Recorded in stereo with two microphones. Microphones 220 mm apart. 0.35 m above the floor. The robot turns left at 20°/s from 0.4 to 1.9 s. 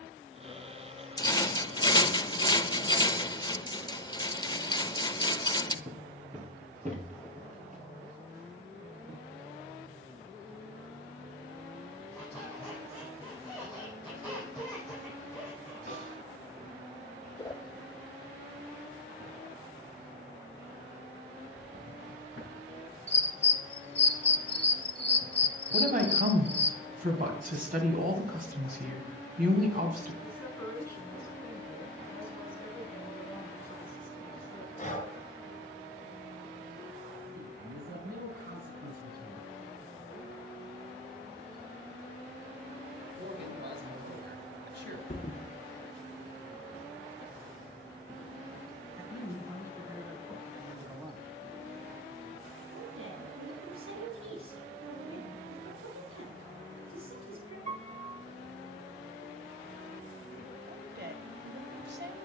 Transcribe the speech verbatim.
What have I come for but to study all the customs here? The only obstacle. The separation was painful, as was everything that belonged to the sustained state. Is that middle class person here? Logan was an employer, a cheerful. At noon, Bonnie prepared a book and handed her lunch. Yeah, you say it easy.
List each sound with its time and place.
1.2 s a rattle: 15° left (ahead or behind), 0.6 m; by 5.8 s 20° left (ahead or behind), 0.6 m
5.8 s footsteps: 30° right (ahead or behind), 2.5 m; by 7.8 s 35° right (ahead or behind), 4 m
12.2 s a squeak: 5° right (ahead or behind), 5.5 m
15.9 s a snare drum: 60° right (ahead or behind), 2.5 m
17.4 s a whoosh: 20° left (ahead or behind), 0.6 m
21.5 s footsteps: 60° right (ahead or behind), 4 m; by 23.0 s 75° right (ahead or behind), 5.5 m
23.1 s a bird: 25° left (ahead or behind), 0.7 m
25.7 s a woman speaking: 40° right (ahead or behind), 2.5 m
30.2 s a woman speaking: 10° left (ahead or behind), 3.5 m
34.8 s breathing: 30° left (ahead or behind), 2 m
37.4 s a man speaking: 50° right (ahead or behind), 2.5 m
43.2 s a man speaking: 55° right (ahead or behind), 2 m
45.1 s a thud: 30° left (ahead or behind), 1.7 m
49.0 s a man speaking: 15° right (ahead or behind), 2.5 m
52.7 s a woman speaking: 70° right (ahead or behind), 3.5 m
57.7 s a piano: 80° left, 1.1 m
60.7 s a woman speaking: 50° right (ahead or behind), 1.6 m